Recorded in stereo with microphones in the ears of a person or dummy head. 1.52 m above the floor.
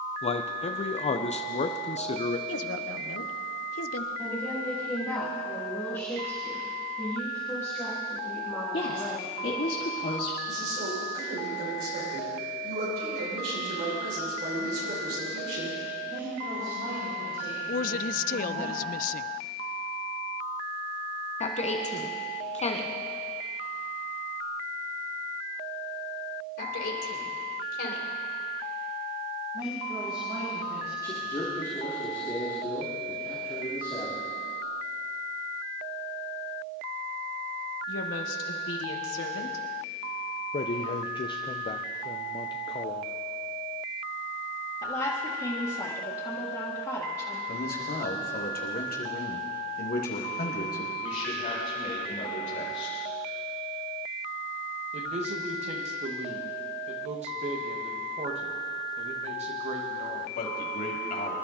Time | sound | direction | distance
0.2 | a man speaking | 40° left (ahead or behind) | 0.8 m
2.5 | a woman speaking | 80° left | 1.2 m
4.2 | a woman speaking | 15° left (ahead or behind) | 3 m
8.7 | a woman speaking | 50° left (ahead or behind) | 2.5 m
10.4 | a man speaking | 50° right (ahead or behind) | 7 m
16.1 | a woman speaking | 50° right (ahead or behind) | 5 m
17.7 | a woman speaking | 50° left (ahead or behind) | 0.6 m
21.4 | a woman speaking | 40° left (ahead or behind) | 1.2 m
26.6 | a woman speaking | 70° left (ahead or behind) | 4 m
29.5 | a woman speaking | 20° right (ahead or behind) | 3.5 m
31.0 | a man speaking | 25° left (ahead or behind) | 3 m
37.9 | a woman speaking | 80° left | 1.8 m
40.5 | a man speaking | 30° left (ahead or behind) | 0.5 m
44.8 | a woman speaking | 25° left (ahead or behind) | 1.7 m
47.5 | a man speaking | 55° left (ahead or behind) | 2 m
51.0 | a man speaking | 45° left (ahead or behind) | 7 m
54.9 | a man speaking | 35° right (ahead or behind) | 2 m
60.4 | a man speaking | 55° left (ahead or behind) | 3 m